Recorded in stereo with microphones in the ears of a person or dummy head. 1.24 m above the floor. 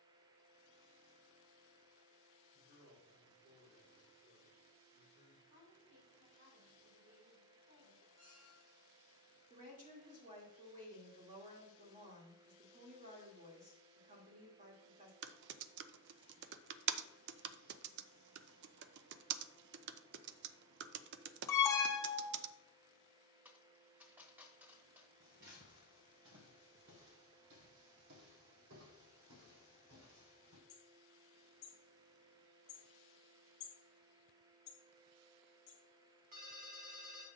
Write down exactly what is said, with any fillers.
The rancher and his wife were waiting at the lower end of the lawn as the Pony Rider Boys, accompanied by Professor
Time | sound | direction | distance
2.5 | a man speaking | 90° right | 5 m
5.5 | a woman speaking | 90° right | 4 m
8.2 | a squeak | 75° right (ahead or behind) | 4.5 m
9.5 | a woman speaking | 35° right (ahead or behind) | 2 m
15.2 | typing on a keyboard | 60° right (ahead or behind) | 0.5 m
21.5 | an alarm | 15° left (ahead or behind) | 1.0 m
23.4 | a dropped coin | 10° right (ahead or behind) | 1.2 m
25.2 | footsteps | 40° right (ahead or behind) | 1.9 m
30.7 | hammering | 40° left (ahead or behind) | 1.2 m
36.3 | a ringtone | 40° right (ahead or behind) | 1.7 m